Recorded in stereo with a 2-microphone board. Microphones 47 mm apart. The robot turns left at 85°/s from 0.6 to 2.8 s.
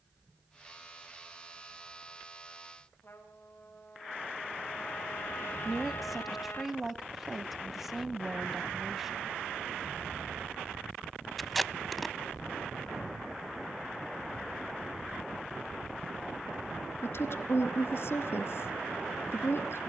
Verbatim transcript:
Near it sat a tray-like plate of the same rare decoration. I touched on the surface. The great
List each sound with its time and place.
3.0 s a trumpet: 50° left (ahead or behind), 8.5 m
5.7 s a woman speaking: 5° right (ahead or behind), 1.1 m
11.4 s tape being pulled: centre (ahead or behind), 0.5 m
17.0 s a woman speaking: 60° left (ahead or behind), 3 m